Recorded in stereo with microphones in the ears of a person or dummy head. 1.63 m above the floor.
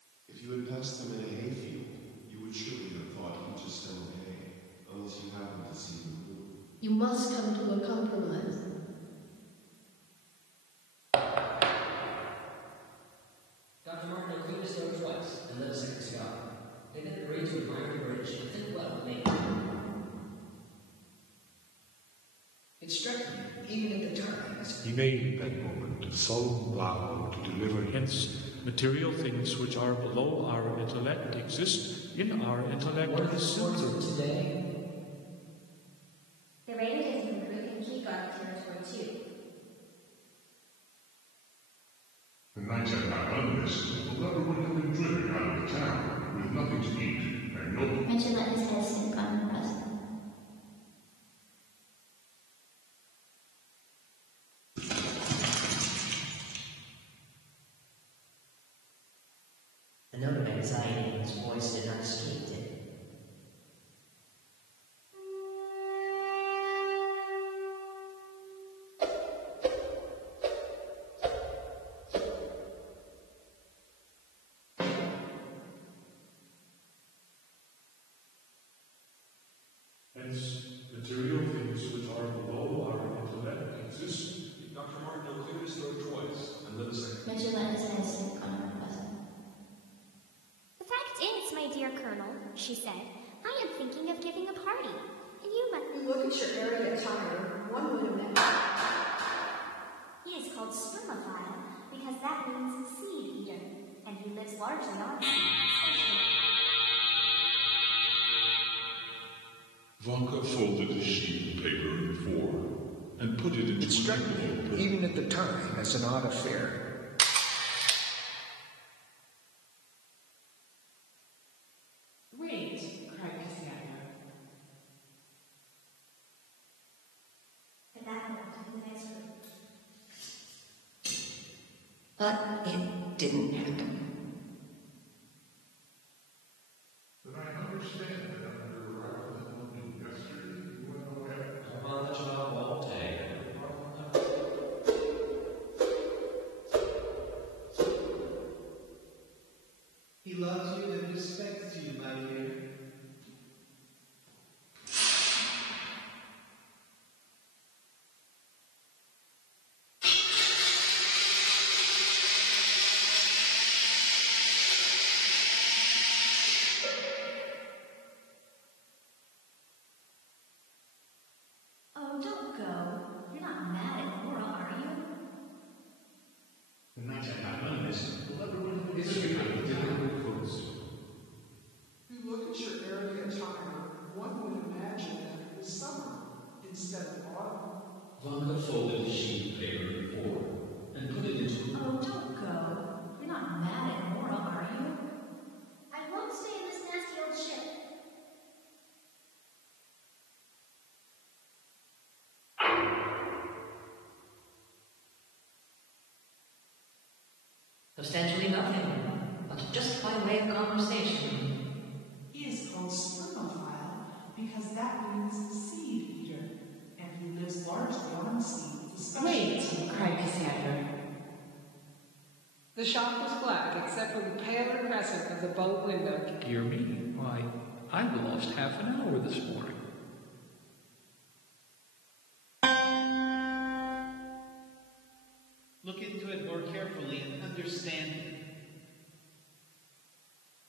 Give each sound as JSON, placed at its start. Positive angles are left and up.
{"t": 0.3, "sound": "a man speaking", "side_deg": -20, "distance_m": 1.3}
{"t": 6.8, "sound": "a woman speaking", "side_deg": 60, "distance_m": 1.2}
{"t": 11.1, "sound": "knocking", "side_deg": -45, "distance_m": 0.7}
{"t": 13.8, "sound": "a man speaking", "side_deg": -45, "distance_m": 1.8}
{"t": 19.2, "sound": "a thud", "side_deg": -45, "distance_m": 2.5}
{"t": 22.8, "sound": "a man speaking", "side_deg": 55, "distance_m": 2.0}
{"t": 24.8, "sound": "a man speaking", "side_deg": -15, "distance_m": 0.7}
{"t": 27.9, "sound": "a man speaking", "side_deg": 60, "distance_m": 0.6}
{"t": 32.9, "sound": "a man speaking", "side_deg": 30, "distance_m": 1.5}
{"t": 36.7, "sound": "a woman speaking", "side_deg": -55, "distance_m": 0.9}
{"t": 42.5, "sound": "a man speaking", "side_deg": 15, "distance_m": 1.5}
{"t": 48.1, "sound": "a woman speaking", "side_deg": 60, "distance_m": 1.4}
{"t": 54.8, "sound": "crumpling", "side_deg": -45, "distance_m": 0.7}
{"t": 60.1, "sound": "a man speaking", "side_deg": -75, "distance_m": 1.7}
{"t": 65.1, "sound": "a flute", "side_deg": -80, "distance_m": 1.2}
{"t": 69.0, "sound": "a whoosh", "side_deg": -45, "distance_m": 0.8}
{"t": 74.8, "sound": "a snare drum", "side_deg": -10, "distance_m": 1.4}
{"t": 80.1, "sound": "a man speaking", "side_deg": -40, "distance_m": 2.5}
{"t": 84.7, "sound": "a man speaking", "side_deg": 0, "distance_m": 2.0}
{"t": 87.2, "sound": "a woman speaking", "side_deg": -75, "distance_m": 2.0}
{"t": 90.8, "sound": "a woman speaking", "side_deg": -75, "distance_m": 0.5}
{"t": 95.9, "sound": "a woman speaking", "side_deg": 15, "distance_m": 1.4}
{"t": 98.4, "sound": "a clap", "side_deg": -80, "distance_m": 2.5}
{"t": 100.2, "sound": "a woman speaking", "side_deg": -10, "distance_m": 1.0}
{"t": 105.2, "sound": "a buzzer", "side_deg": 55, "distance_m": 2.0}
{"t": 110.0, "sound": "a man speaking", "side_deg": -55, "distance_m": 1.1}
{"t": 113.8, "sound": "a man speaking", "side_deg": -25, "distance_m": 0.6}
{"t": 117.2, "sound": "a camera shutter", "side_deg": -30, "distance_m": 0.6}
{"t": 122.3, "sound": "a woman speaking", "side_deg": 55, "distance_m": 0.9}
{"t": 127.9, "sound": "a woman speaking", "side_deg": -50, "distance_m": 3.0}
{"t": 129.4, "sound": "scissors", "side_deg": 40, "distance_m": 2.5}
{"t": 132.2, "sound": "a woman speaking", "side_deg": -50, "distance_m": 1.0}
{"t": 137.2, "sound": "a man speaking", "side_deg": -65, "distance_m": 1.6}
{"t": 141.6, "sound": "a man speaking", "side_deg": 60, "distance_m": 2.5}
{"t": 144.1, "sound": "a whoosh", "side_deg": -60, "distance_m": 1.2}
{"t": 150.2, "sound": "a man speaking", "side_deg": -60, "distance_m": 1.3}
{"t": 153.2, "sound": "a splash", "side_deg": -65, "distance_m": 1.9}
{"t": 160.0, "sound": "a blender", "side_deg": 60, "distance_m": 1.7}
{"t": 166.8, "sound": "a cowbell", "side_deg": -10, "distance_m": 0.7}
{"t": 171.9, "sound": "a woman speaking", "side_deg": -55, "distance_m": 1.5}
{"t": 177.0, "sound": "a man speaking", "side_deg": 65, "distance_m": 1.1}
{"t": 178.9, "sound": "a man speaking", "side_deg": 55, "distance_m": 0.8}
{"t": 182.1, "sound": "a woman speaking", "side_deg": 5, "distance_m": 2.0}
{"t": 188.2, "sound": "a man speaking", "side_deg": 45, "distance_m": 2.0}
{"t": 191.7, "sound": "a woman speaking", "side_deg": 75, "distance_m": 1.3}
{"t": 195.9, "sound": "a woman speaking", "side_deg": -45, "distance_m": 1.5}
{"t": 202.6, "sound": "a clunk", "side_deg": 0, "distance_m": 1.4}
{"t": 208.0, "sound": "a man speaking", "side_deg": -50, "distance_m": 1.9}
{"t": 212.3, "sound": "a woman speaking", "side_deg": 55, "distance_m": 2.5}
{"t": 219.2, "sound": "a woman speaking", "side_deg": -55, "distance_m": 0.9}
{"t": 222.8, "sound": "a woman speaking", "side_deg": -30, "distance_m": 1.0}
{"t": 226.4, "sound": "a man speaking", "side_deg": 50, "distance_m": 0.6}
{"t": 232.6, "sound": "a guitar", "side_deg": -20, "distance_m": 1.0}
{"t": 235.8, "sound": "a man speaking", "side_deg": -5, "distance_m": 1.1}